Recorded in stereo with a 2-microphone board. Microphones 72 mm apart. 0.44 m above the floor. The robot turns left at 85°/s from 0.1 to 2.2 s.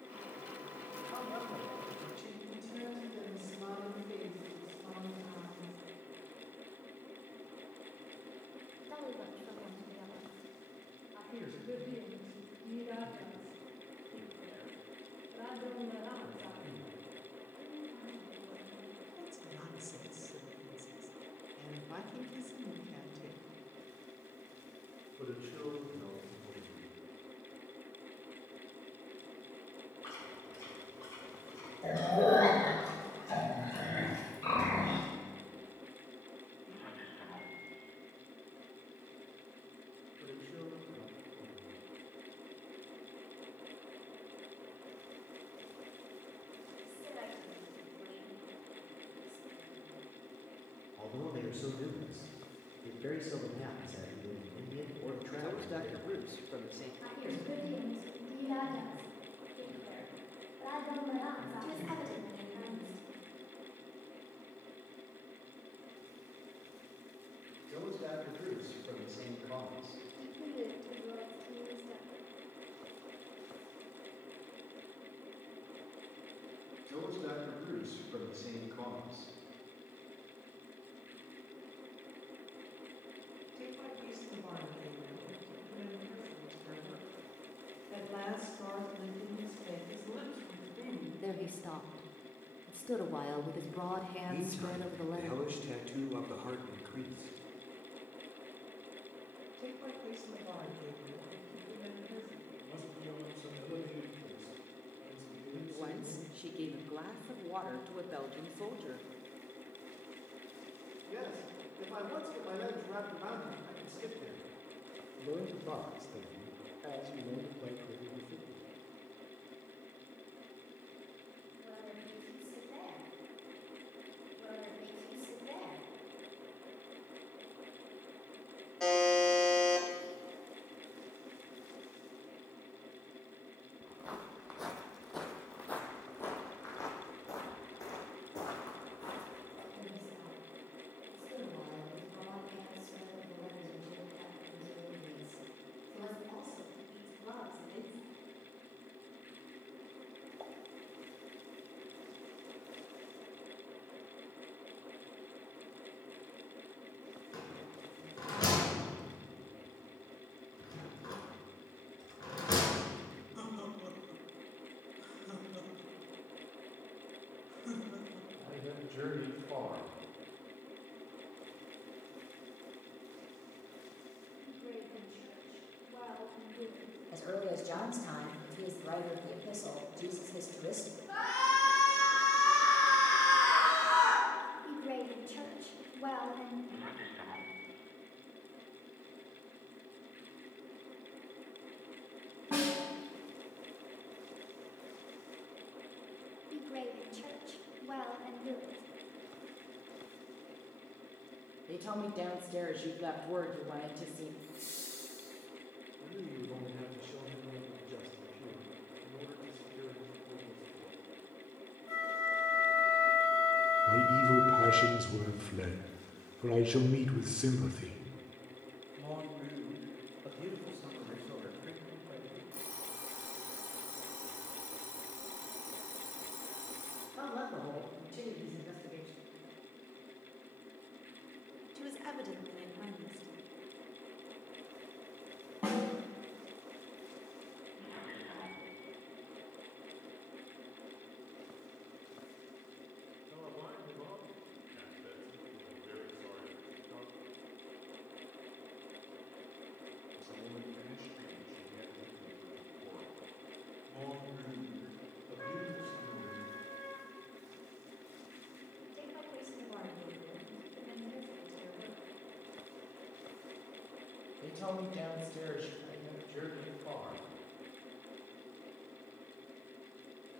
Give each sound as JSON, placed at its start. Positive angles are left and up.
{"t": 1.1, "sound": "a man speaking", "azimuth_deg": 80, "distance_m": 2.5}
{"t": 2.5, "sound": "a woman speaking", "side_deg": 10, "distance_m": 2.5}
{"t": 8.9, "sound": "a woman speaking", "side_deg": -25, "distance_m": 1.2}
{"t": 11.1, "sound": "a woman speaking", "side_deg": -10, "distance_m": 1.2}
{"t": 17.6, "sound": "a woman speaking", "side_deg": 35, "distance_m": 4.0}
{"t": 19.2, "sound": "a woman speaking", "side_deg": 0, "distance_m": 0.9}
{"t": 25.2, "sound": "a man speaking", "side_deg": -30, "distance_m": 1.6}
{"t": 30.0, "sound": "chewing", "side_deg": 55, "distance_m": 2.0}
{"t": 36.7, "sound": "a man speaking", "side_deg": 25, "distance_m": 3.0}
{"t": 40.2, "sound": "a man speaking", "side_deg": 20, "distance_m": 1.5}
{"t": 46.8, "sound": "a woman speaking", "side_deg": -30, "distance_m": 2.5}
{"t": 51.0, "sound": "a man speaking", "side_deg": 30, "distance_m": 1.2}
{"t": 55.4, "sound": "a man speaking", "side_deg": 25, "distance_m": 0.7}
{"t": 57.0, "sound": "a woman speaking", "side_deg": 55, "distance_m": 3.5}
{"t": 61.6, "sound": "a woman speaking", "side_deg": -15, "distance_m": 2.0}
{"t": 67.7, "sound": "a man speaking", "side_deg": -45, "distance_m": 2.0}
{"t": 70.2, "sound": "a woman speaking", "side_deg": 10, "distance_m": 0.9}
{"t": 76.9, "sound": "a man speaking", "side_deg": -45, "distance_m": 3.5}
{"t": 83.5, "sound": "a woman speaking", "side_deg": -20, "distance_m": 4.5}
{"t": 87.9, "sound": "a woman speaking", "side_deg": 20, "distance_m": 2.5}
{"t": 89.9, "sound": "a woman speaking", "side_deg": 25, "distance_m": 2.0}
{"t": 91.2, "sound": "a woman speaking", "side_deg": 25, "distance_m": 0.7}
{"t": 94.3, "sound": "a man speaking", "side_deg": -25, "distance_m": 1.0}
{"t": 99.6, "sound": "a woman speaking", "side_deg": -50, "distance_m": 1.6}
{"t": 102.5, "sound": "a man speaking", "side_deg": 40, "distance_m": 2.5}
{"t": 105.7, "sound": "a woman speaking", "side_deg": -20, "distance_m": 0.7}
{"t": 111.1, "sound": "a man speaking", "side_deg": -30, "distance_m": 1.2}
{"t": 115.2, "sound": "a man speaking", "side_deg": 0, "distance_m": 0.8}
{"t": 121.6, "sound": "a woman speaking", "side_deg": -30, "distance_m": 2.0}
{"t": 124.4, "sound": "a woman speaking", "side_deg": 30, "distance_m": 2.0}
{"t": 128.8, "sound": "a buzzer", "side_deg": 10, "distance_m": 1.5}
{"t": 133.8, "sound": "footsteps", "side_deg": -25, "distance_m": 1.4}
{"t": 139.7, "sound": "a woman speaking", "side_deg": 50, "distance_m": 3.5}
{"t": 146.3, "sound": "a woman speaking", "side_deg": 60, "distance_m": 3.5}
{"t": 150.4, "sound": "a pop", "side_deg": -40, "distance_m": 0.6}
{"t": 157.3, "sound": "a rattle", "side_deg": 75, "distance_m": 1.6}
{"t": 163.3, "sound": "laughter", "side_deg": 0, "distance_m": 2.5}
{"t": 168.4, "sound": "a man speaking", "side_deg": -55, "distance_m": 1.8}
{"t": 174.4, "sound": "a woman speaking", "side_deg": 40, "distance_m": 1.4}
{"t": 177.1, "sound": "a woman speaking", "side_deg": 50, "distance_m": 1.5}
{"t": 181.1, "sound": "a shout", "side_deg": 30, "distance_m": 4.0}
{"t": 184.7, "sound": "a woman speaking", "side_deg": 30, "distance_m": 1.1}
{"t": 186.7, "sound": "a man speaking", "side_deg": -35, "distance_m": 0.9}
{"t": 192.5, "sound": "a snare drum", "side_deg": -30, "distance_m": 3.5}
{"t": 196.5, "sound": "a woman speaking", "side_deg": 0, "distance_m": 1.0}
{"t": 201.7, "sound": "a woman speaking", "side_deg": -25, "distance_m": 0.8}
{"t": 204.4, "sound": "laughter", "side_deg": 40, "distance_m": 1.5}
{"t": 206.0, "sound": "a man speaking", "side_deg": 15, "distance_m": 0.9}
{"t": 211.9, "sound": "a flute", "side_deg": 50, "distance_m": 2.5}
{"t": 213.9, "sound": "a man speaking", "side_deg": -15, "distance_m": 0.8}
{"t": 219.0, "sound": "a man speaking", "side_deg": -35, "distance_m": 1.8}
{"t": 222.5, "sound": "an alarm clock", "side_deg": -30, "distance_m": 1.1}
{"t": 227.2, "sound": "a man speaking", "side_deg": 30, "distance_m": 1.3}
{"t": 231.8, "sound": "a woman speaking", "side_deg": -5, "distance_m": 0.9}
{"t": 235.6, "sound": "a snare drum", "side_deg": -25, "distance_m": 2.5}
{"t": 237.8, "sound": "a man speaking", "side_deg": 20, "distance_m": 3.5}
{"t": 243.3, "sound": "a man speaking", "side_deg": -30, "distance_m": 1.2}
{"t": 250.2, "sound": "a man speaking", "side_deg": -60, "distance_m": 1.4}
{"t": 253.9, "sound": "a man speaking", "side_deg": -30, "distance_m": 3.0}
{"t": 255.4, "sound": "a trumpet", "side_deg": 65, "distance_m": 2.5}
{"t": 258.9, "sound": "a woman speaking", "side_deg": 40, "distance_m": 1.9}
{"t": 264.4, "sound": "a woman speaking", "side_deg": 20, "distance_m": 1.8}
{"t": 265.8, "sound": "a man speaking", "side_deg": 55, "distance_m": 2.5}